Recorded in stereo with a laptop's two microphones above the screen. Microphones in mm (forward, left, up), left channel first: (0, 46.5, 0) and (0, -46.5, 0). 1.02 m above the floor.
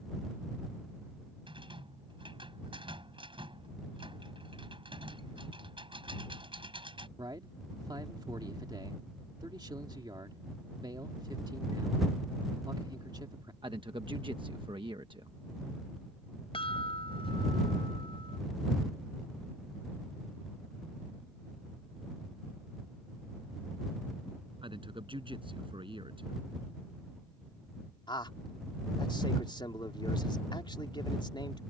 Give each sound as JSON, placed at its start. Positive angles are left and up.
{"t": 1.5, "sound": "a rattle", "side_deg": -65}
{"t": 7.2, "sound": "a man speaking", "side_deg": -50}
{"t": 13.6, "sound": "a man speaking", "side_deg": -60}
{"t": 16.5, "sound": "a chime", "side_deg": 70}
{"t": 24.6, "sound": "a man speaking", "side_deg": -65}
{"t": 28.1, "sound": "a man speaking", "side_deg": 55}